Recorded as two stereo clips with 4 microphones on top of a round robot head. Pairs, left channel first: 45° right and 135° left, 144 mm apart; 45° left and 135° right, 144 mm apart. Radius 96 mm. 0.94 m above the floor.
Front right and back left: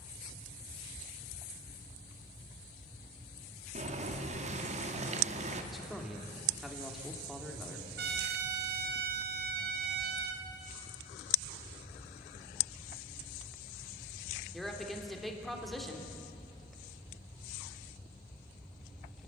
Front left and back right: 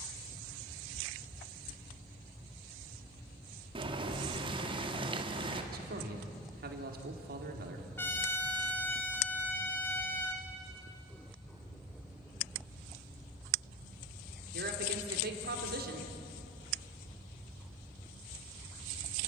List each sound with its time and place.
3.8 s boiling: 175° left, 2.0 m
5.7 s a man speaking: 140° right, 3 m
8.0 s a trumpet: 125° left, 2.5 m
14.5 s a woman speaking: 135° right, 3 m